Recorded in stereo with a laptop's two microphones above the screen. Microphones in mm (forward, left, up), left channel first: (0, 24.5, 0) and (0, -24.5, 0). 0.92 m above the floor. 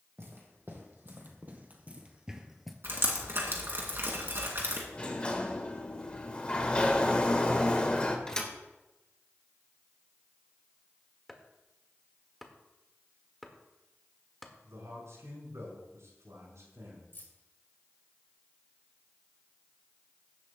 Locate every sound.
0.2 s footsteps: 60° right (ahead or behind), 2.5 m; by 2.7 s centre (ahead or behind), 1.0 m
2.8 s dripping: 55° right (ahead or behind), 2 m
4.9 s a sliding door: 25° left (ahead or behind), 1.5 m
8.3 s a thud: 15° left (ahead or behind), 2.5 m
11.3 s chopping: 5° left (ahead or behind), 1.5 m
14.6 s a man speaking: 80° right, 5.5 m
17.1 s keys jangling: 45° left (ahead or behind), 2.5 m